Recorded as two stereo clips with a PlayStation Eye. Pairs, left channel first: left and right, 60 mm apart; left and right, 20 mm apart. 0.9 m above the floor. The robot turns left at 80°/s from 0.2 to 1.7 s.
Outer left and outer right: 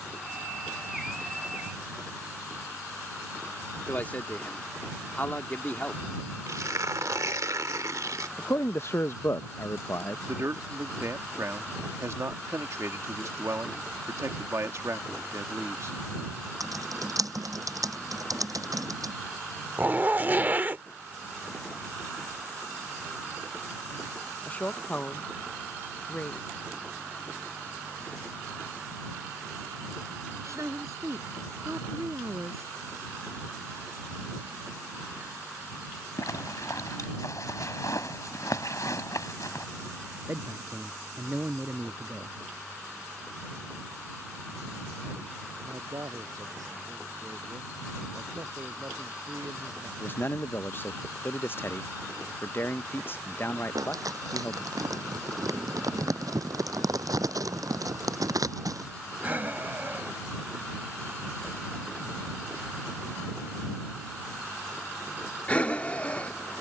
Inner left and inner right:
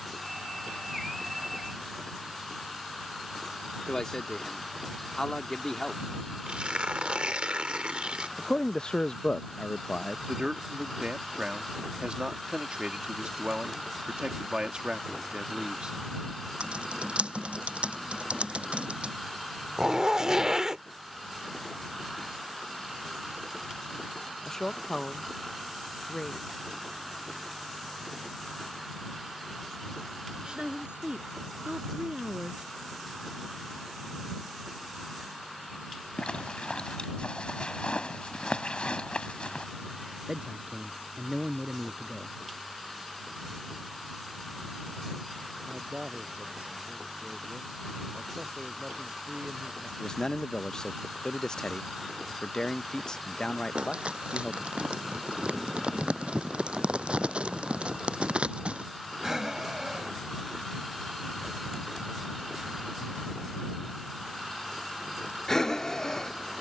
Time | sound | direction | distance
3.9 | a man speaking | 30° left (ahead or behind) | ?
6.5 | tearing paper | 65° right (ahead or behind) | ?
8.4 | a man speaking | 50° left (ahead or behind) | ?
10.3 | a man speaking | 55° right (ahead or behind) | ?
16.6 | typing on a keyboard | 85° right | ?
19.8 | a zipper | 35° right (ahead or behind) | ?
24.4 | a woman speaking | 30° left (ahead or behind) | ?
30.4 | a woman speaking | 55° right (ahead or behind) | ?
36.2 | a zipper | 65° left (ahead or behind) | ?
40.3 | a man speaking | 40° right (ahead or behind) | ?
45.6 | a man speaking | 85° right | ?
50.0 | a man speaking | 40° left (ahead or behind) | ?
53.8 | crumpling | 80° right | ?
59.2 | breathing | 30° right (ahead or behind) | ?
65.5 | breathing | 25° left (ahead or behind) | ?